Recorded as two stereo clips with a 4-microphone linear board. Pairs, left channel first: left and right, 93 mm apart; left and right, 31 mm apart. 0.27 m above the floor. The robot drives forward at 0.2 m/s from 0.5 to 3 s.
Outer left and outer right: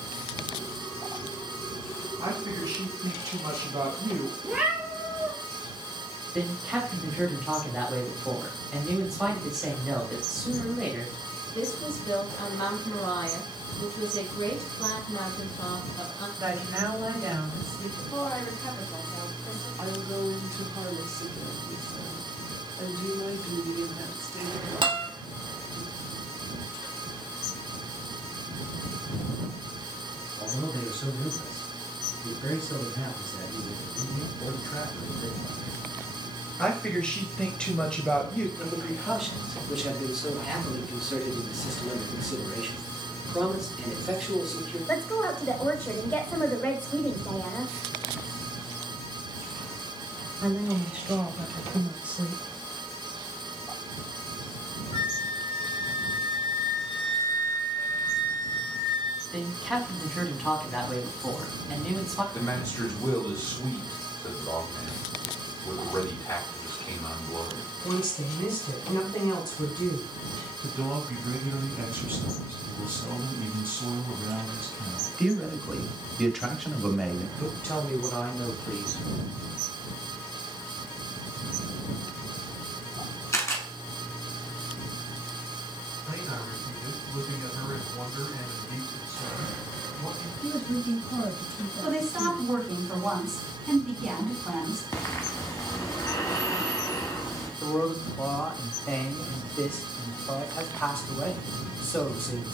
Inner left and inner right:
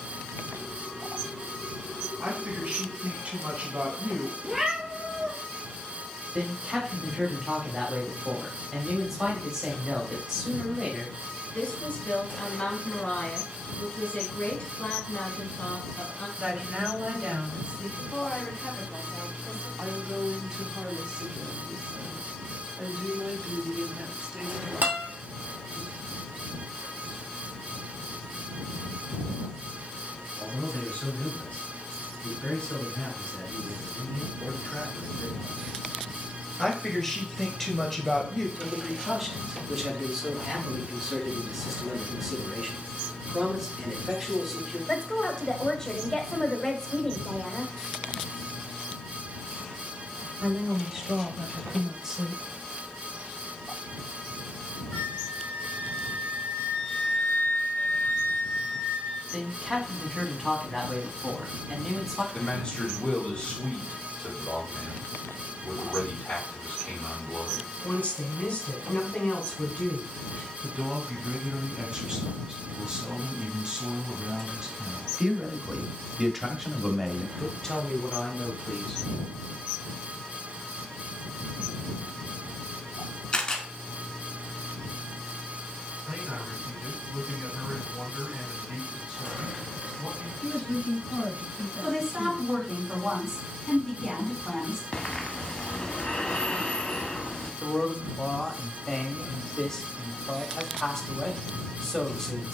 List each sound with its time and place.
2.2 s a man speaking: 50° right (ahead or behind), 2 m; by 4.3 s 45° right (ahead or behind), 2 m
4.4 s a cat meowing: 15° right (ahead or behind), 2 m
6.3 s a man speaking: 10° right (ahead or behind), 1.4 m
11.6 s a woman speaking: 60° left (ahead or behind), 1.7 m
16.4 s a woman speaking: 35° right (ahead or behind), 3.5 m
18.0 s a woman speaking: 40° left (ahead or behind), 2.5 m
19.8 s a woman speaking: 35° right (ahead or behind), 1.3 m
24.8 s a guitar: 65° right (ahead or behind), 2 m
30.4 s a man speaking: 55° left (ahead or behind), 2.5 m
36.6 s a man speaking: 10° left (ahead or behind), 1.5 m
38.6 s a man speaking: 5° right (ahead or behind), 2.5 m
44.9 s a woman speaking: 25° left (ahead or behind), 1.0 m
50.4 s a woman speaking: 15° right (ahead or behind), 0.9 m
54.9 s a flute: 85° left, 1.7 m
59.3 s a man speaking: centre (ahead or behind), 1.7 m
62.3 s a man speaking: 40° left (ahead or behind), 3 m
67.8 s a woman speaking: 55° left (ahead or behind), 2.5 m
70.6 s a man speaking: 25° right (ahead or behind), 1.5 m
75.2 s a man speaking: centre (ahead or behind), 0.9 m
77.4 s a woman speaking: 20° left (ahead or behind), 1.5 m
83.3 s a camera shutter: 30° left (ahead or behind), 1.2 m
86.1 s a man speaking: 35° right (ahead or behind), 3.5 m
90.4 s a woman speaking: 65° left (ahead or behind), 2.5 m
91.8 s a woman speaking: 5° left (ahead or behind), 3 m
94.9 s breathing: 35° left (ahead or behind), 0.9 m
97.6 s a man speaking: 20° left (ahead or behind), 1.1 m